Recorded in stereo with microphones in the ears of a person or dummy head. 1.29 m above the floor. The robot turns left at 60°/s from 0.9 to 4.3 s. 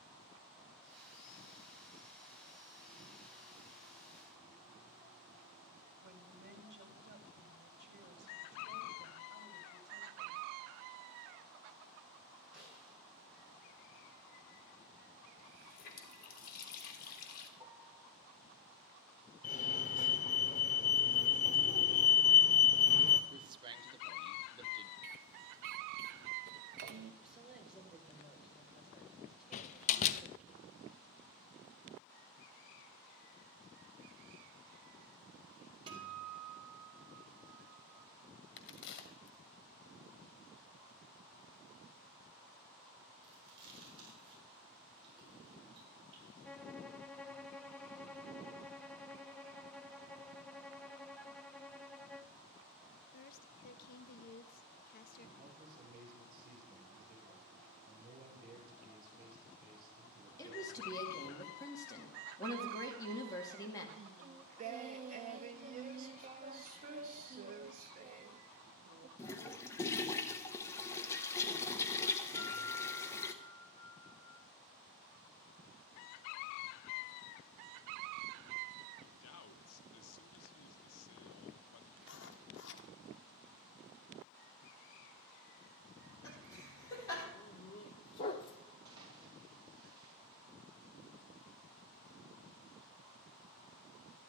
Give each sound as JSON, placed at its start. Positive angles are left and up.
{"t": 6.0, "sound": "a woman speaking", "side_deg": -55, "distance_m": 1.3}
{"t": 12.5, "sound": "a snare drum", "side_deg": -5, "distance_m": 8.0}
{"t": 15.4, "sound": "a running tap", "side_deg": 50, "distance_m": 2.5}
{"t": 17.6, "sound": "a piano", "side_deg": -10, "distance_m": 2.5}
{"t": 19.4, "sound": "a fire alarm", "side_deg": 35, "distance_m": 1.0}
{"t": 23.3, "sound": "a man speaking", "side_deg": -25, "distance_m": 1.0}
{"t": 25.0, "sound": "a microwave", "side_deg": -50, "distance_m": 0.8}
{"t": 27.2, "sound": "a woman speaking", "side_deg": -5, "distance_m": 4.0}
{"t": 29.5, "sound": "a door slam", "side_deg": 45, "distance_m": 0.7}
{"t": 35.9, "sound": "a guitar", "side_deg": -30, "distance_m": 3.0}
{"t": 38.6, "sound": "a crack", "side_deg": 60, "distance_m": 2.0}
{"t": 43.2, "sound": "chewing", "side_deg": -30, "distance_m": 8.0}
{"t": 46.5, "sound": "a violin", "side_deg": 10, "distance_m": 0.5}
{"t": 53.1, "sound": "a woman speaking", "side_deg": 50, "distance_m": 0.6}
{"t": 55.4, "sound": "a man speaking", "side_deg": -45, "distance_m": 5.0}
{"t": 60.4, "sound": "a woman speaking", "side_deg": 20, "distance_m": 2.0}
{"t": 64.0, "sound": "singing", "side_deg": -45, "distance_m": 0.8}
{"t": 69.2, "sound": "a toilet flushing", "side_deg": 15, "distance_m": 1.2}
{"t": 72.3, "sound": "a guitar", "side_deg": -20, "distance_m": 6.5}
{"t": 79.0, "sound": "a man speaking", "side_deg": 80, "distance_m": 0.8}
{"t": 82.0, "sound": "writing", "side_deg": 70, "distance_m": 1.4}
{"t": 86.0, "sound": "laughter", "side_deg": 20, "distance_m": 8.0}
{"t": 87.3, "sound": "a dog barking", "side_deg": 25, "distance_m": 0.9}
{"t": 88.8, "sound": "a splash", "side_deg": -20, "distance_m": 3.5}